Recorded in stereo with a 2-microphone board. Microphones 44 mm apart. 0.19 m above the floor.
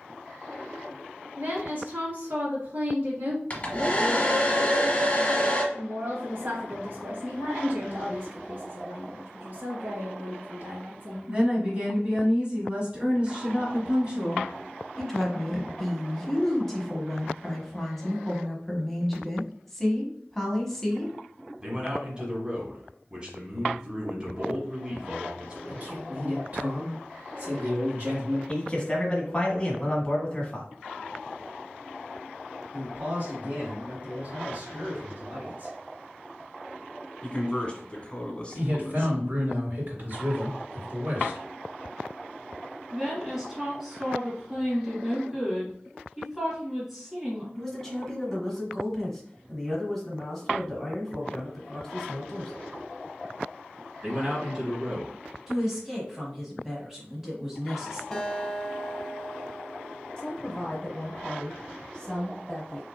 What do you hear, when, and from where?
1.4 s a woman speaking: 50° right (ahead or behind), 1.8 m
3.5 s a hair dryer: 30° left (ahead or behind), 1.1 m
5.7 s a woman speaking: 45° right (ahead or behind), 1.8 m
11.3 s a woman speaking: 25° right (ahead or behind), 1.7 m
15.0 s a woman speaking: 5° left (ahead or behind), 1.1 m
21.6 s a man speaking: 20° right (ahead or behind), 1.2 m
25.7 s a man speaking: 35° right (ahead or behind), 1.9 m
28.5 s a man speaking: 25° left (ahead or behind), 1.3 m
32.7 s a man speaking: 40° right (ahead or behind), 2.5 m
37.2 s a man speaking: 25° left (ahead or behind), 1.5 m
38.5 s a man speaking: 45° right (ahead or behind), 2 m
42.9 s a woman speaking: 5° right (ahead or behind), 1.5 m
47.5 s a man speaking: 5° left (ahead or behind), 1.4 m
54.0 s a man speaking: 20° right (ahead or behind), 1.3 m
55.5 s a woman speaking: 10° right (ahead or behind), 1.0 m
58.1 s a guitar: 10° left (ahead or behind), 0.7 m
60.2 s a woman speaking: 20° left (ahead or behind), 1.4 m